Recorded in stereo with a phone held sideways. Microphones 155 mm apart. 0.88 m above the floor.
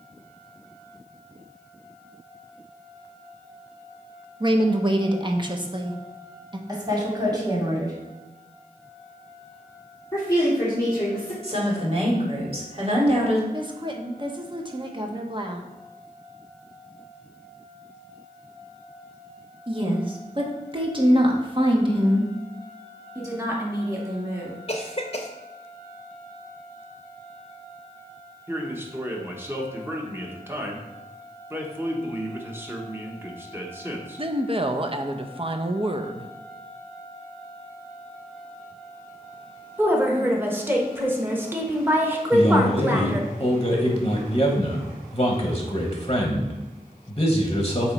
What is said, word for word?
Raymond waited anxiously. A special coach he had ordered. Her feeling for Demetrius. Some of the main groups have undoubted. Miss Quinton, this is Lieutenant Governor Blount. Yes, but they did not find him. He did not immediately move. Hearing this story of myself diverted me at the time, but I fully believe it has served me in good stead since. Then Bell added a final word. Who ever heard of a state prisoner escaping by a quick-arm ladder? Olga Ignatьevna, Vanka's great friend, busied herself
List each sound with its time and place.
4.4 s a woman speaking: 30° right (ahead or behind), 0.7 m
6.7 s a woman speaking: 25° right (ahead or behind), 2 m
10.1 s a woman speaking: 25° left (ahead or behind), 2 m
11.4 s a woman speaking: 40° right (ahead or behind), 1.8 m
13.5 s a woman speaking: 30° right (ahead or behind), 0.8 m
19.7 s a woman speaking: 35° right (ahead or behind), 1.2 m
23.1 s a woman speaking: 20° right (ahead or behind), 2 m
24.7 s a cough: 35° left (ahead or behind), 0.7 m
28.5 s a man speaking: 15° right (ahead or behind), 1.0 m
34.2 s a woman speaking: 35° right (ahead or behind), 0.6 m
39.8 s a woman speaking: 15° right (ahead or behind), 1.1 m
42.3 s a man speaking: 30° left (ahead or behind), 1.1 m